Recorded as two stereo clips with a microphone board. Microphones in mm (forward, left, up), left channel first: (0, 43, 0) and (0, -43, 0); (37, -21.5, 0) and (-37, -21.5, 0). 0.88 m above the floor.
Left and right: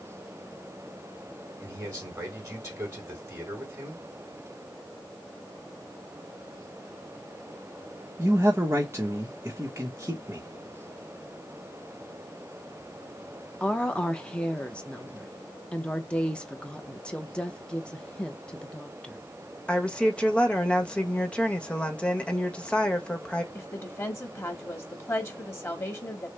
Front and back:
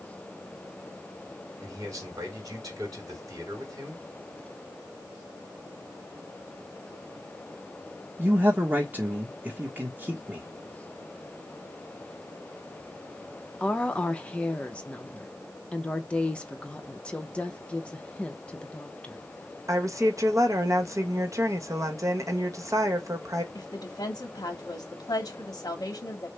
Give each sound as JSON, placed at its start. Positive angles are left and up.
{"t": 1.6, "sound": "a man speaking", "azimuth_deg": -140, "distance_m": 3.0}
{"t": 8.2, "sound": "a man speaking", "azimuth_deg": -130, "distance_m": 1.1}
{"t": 13.6, "sound": "a woman speaking", "azimuth_deg": 35, "distance_m": 0.8}
{"t": 19.7, "sound": "a woman speaking", "azimuth_deg": 165, "distance_m": 1.2}
{"t": 23.6, "sound": "a woman speaking", "azimuth_deg": 30, "distance_m": 1.5}